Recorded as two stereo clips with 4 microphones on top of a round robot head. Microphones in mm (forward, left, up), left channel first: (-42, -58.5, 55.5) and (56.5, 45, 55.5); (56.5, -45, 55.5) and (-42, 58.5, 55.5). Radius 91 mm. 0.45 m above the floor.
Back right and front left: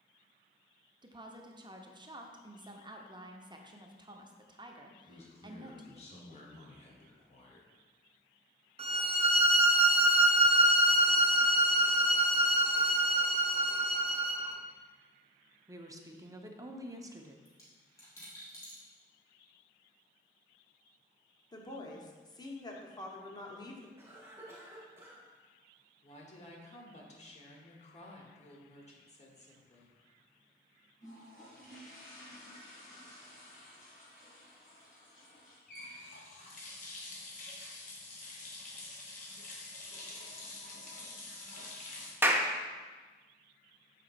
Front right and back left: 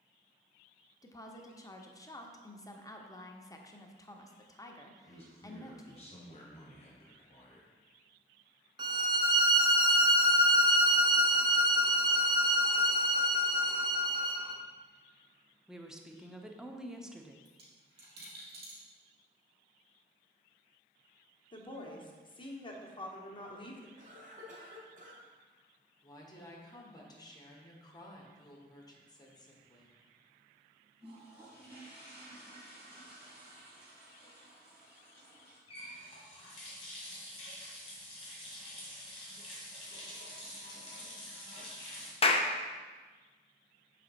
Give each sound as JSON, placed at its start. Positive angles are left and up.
{"t": 1.0, "sound": "a woman speaking", "azimuth_deg": 5, "distance_m": 0.8}
{"t": 5.1, "sound": "a man speaking", "azimuth_deg": -100, "distance_m": 2.0}
{"t": 8.8, "sound": "a violin", "azimuth_deg": 80, "distance_m": 0.7}
{"t": 15.7, "sound": "a woman speaking", "azimuth_deg": 50, "distance_m": 0.7}
{"t": 17.4, "sound": "a dropped coin", "azimuth_deg": 155, "distance_m": 2.5}
{"t": 21.5, "sound": "a woman speaking", "azimuth_deg": -85, "distance_m": 1.1}
{"t": 24.0, "sound": "a cough", "azimuth_deg": 120, "distance_m": 2.0}
{"t": 26.0, "sound": "a woman speaking", "azimuth_deg": -105, "distance_m": 1.4}
{"t": 31.0, "sound": "a toilet flushing", "azimuth_deg": -175, "distance_m": 3.0}
{"t": 35.7, "sound": "a running tap", "azimuth_deg": -105, "distance_m": 2.0}
{"t": 42.2, "sound": "a clap", "azimuth_deg": -25, "distance_m": 0.7}